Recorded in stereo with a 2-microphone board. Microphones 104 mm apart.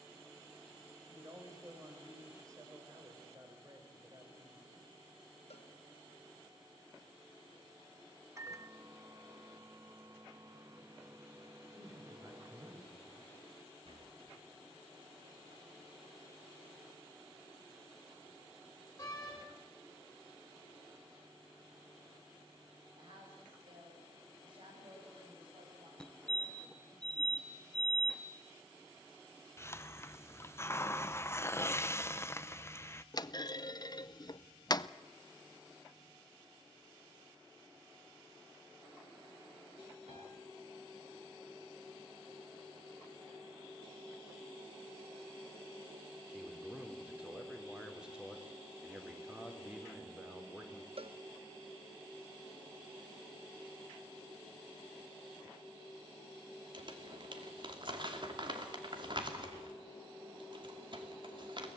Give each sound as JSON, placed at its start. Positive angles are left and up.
{"t": 1.1, "sound": "a man speaking", "side_deg": -35, "distance_m": 5.0}
{"t": 5.5, "sound": "a cowbell", "side_deg": 80, "distance_m": 1.5}
{"t": 8.4, "sound": "a microwave", "side_deg": -30, "distance_m": 1.1}
{"t": 11.8, "sound": "a man speaking", "side_deg": -40, "distance_m": 5.0}
{"t": 13.8, "sound": "a sliding door", "side_deg": -75, "distance_m": 8.5}
{"t": 19.0, "sound": "a door slam", "side_deg": 25, "distance_m": 4.0}
{"t": 23.0, "sound": "a woman speaking", "side_deg": -50, "distance_m": 8.0}
{"t": 26.0, "sound": "a fire alarm", "side_deg": 5, "distance_m": 1.1}
{"t": 29.6, "sound": "a hiss", "side_deg": 25, "distance_m": 0.7}
{"t": 33.1, "sound": "a clunk", "side_deg": 40, "distance_m": 0.6}
{"t": 40.1, "sound": "a piano", "side_deg": -80, "distance_m": 7.5}
{"t": 46.3, "sound": "a man speaking", "side_deg": -10, "distance_m": 3.5}
{"t": 51.0, "sound": "a cowbell", "side_deg": -65, "distance_m": 0.5}
{"t": 56.7, "sound": "crumpling", "side_deg": -50, "distance_m": 2.5}